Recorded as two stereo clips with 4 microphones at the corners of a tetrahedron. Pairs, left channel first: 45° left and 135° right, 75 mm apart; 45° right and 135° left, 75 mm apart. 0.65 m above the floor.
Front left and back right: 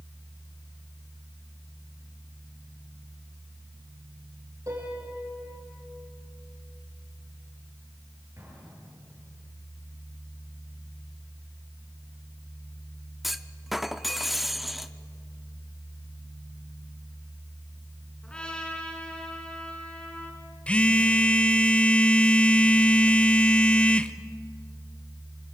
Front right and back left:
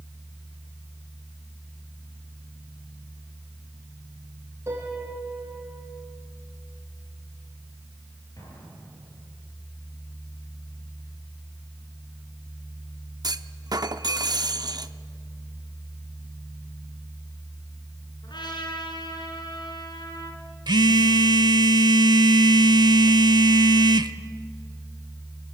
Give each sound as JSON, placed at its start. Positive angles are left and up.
{"t": 4.7, "sound": "a piano", "azimuth_deg": -175, "distance_m": 7.0}
{"t": 8.4, "sound": "an explosion", "azimuth_deg": -80, "distance_m": 8.5}
{"t": 13.2, "sound": "a clunk", "azimuth_deg": 140, "distance_m": 0.8}
{"t": 18.2, "sound": "a trumpet", "azimuth_deg": -30, "distance_m": 5.0}
{"t": 20.7, "sound": "a phone buzzing", "azimuth_deg": 120, "distance_m": 0.8}